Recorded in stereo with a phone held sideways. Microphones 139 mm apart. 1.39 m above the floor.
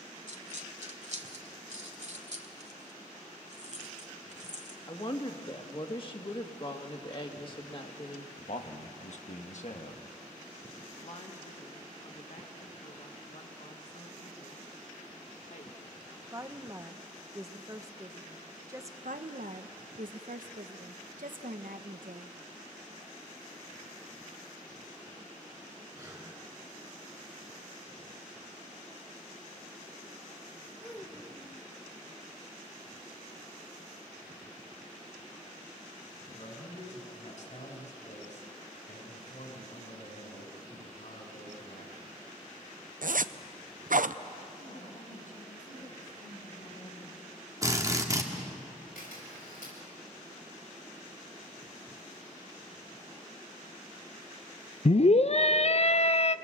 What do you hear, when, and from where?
0.3 s a dropped coin: 60° right (ahead or behind), 2 m
4.9 s a woman speaking: 40° left (ahead or behind), 1.8 m
8.4 s a man speaking: 55° left (ahead or behind), 1.4 m
11.0 s a woman speaking: 55° left (ahead or behind), 1.5 m
16.3 s a woman speaking: 25° right (ahead or behind), 0.9 m
19.0 s a woman speaking: 75° right (ahead or behind), 0.9 m
25.9 s breathing: 20° right (ahead or behind), 6 m
30.8 s a child speaking: 20° left (ahead or behind), 3 m
36.3 s a man speaking: 65° left (ahead or behind), 5.5 m
43.0 s a zipper: 75° right (ahead or behind), 0.5 m
44.6 s a woman speaking: 75° left (ahead or behind), 8.5 m
47.6 s a drill: 25° right (ahead or behind), 2 m
49.0 s a camera shutter: 85° left, 8 m
54.9 s a scream: 50° left (ahead or behind), 0.5 m